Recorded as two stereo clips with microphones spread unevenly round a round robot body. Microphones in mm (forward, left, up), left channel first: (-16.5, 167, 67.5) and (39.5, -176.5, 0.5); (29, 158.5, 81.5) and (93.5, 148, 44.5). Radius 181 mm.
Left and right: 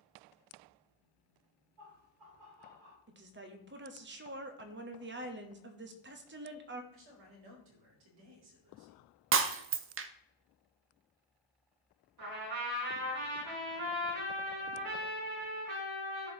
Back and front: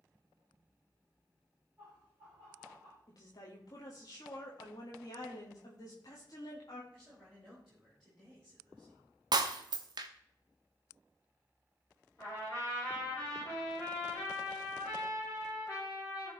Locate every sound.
1.8 s laughter: 80° right, 5 m
3.1 s a woman speaking: 130° right, 1.2 m
6.9 s a man speaking: 85° right, 4 m
9.3 s breaking glass: 25° right, 0.6 m
12.2 s a trumpet: 115° right, 3.5 m